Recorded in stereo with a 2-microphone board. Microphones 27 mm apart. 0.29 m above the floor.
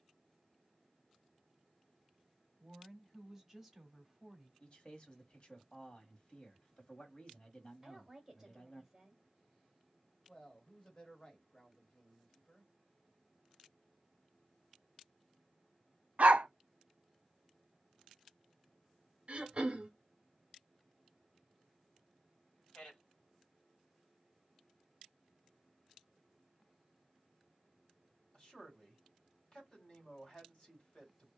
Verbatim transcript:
Warren, who was just over forty. Each face was the picture of awe and fear, but for what reason I did not know. I don't like it, Gentleman, he said. Well, who's a better right, growled the gamekeeper. Assuredly, Captain Nemo hadn't seen fit to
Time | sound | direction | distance
2.6 | a woman speaking | 10° right (ahead or behind) | 1.3 m
4.6 | a man speaking | 40° left (ahead or behind) | 1.4 m
7.8 | a woman speaking | 20° right (ahead or behind) | 1.2 m
10.3 | a man speaking | 30° left (ahead or behind) | 1.4 m
16.2 | a dog barking | 70° right (ahead or behind) | 0.7 m
19.3 | throat clearing | 45° right (ahead or behind) | 0.8 m
22.8 | a man speaking | 35° left (ahead or behind) | 1.9 m
28.3 | a man speaking | 35° left (ahead or behind) | 2.0 m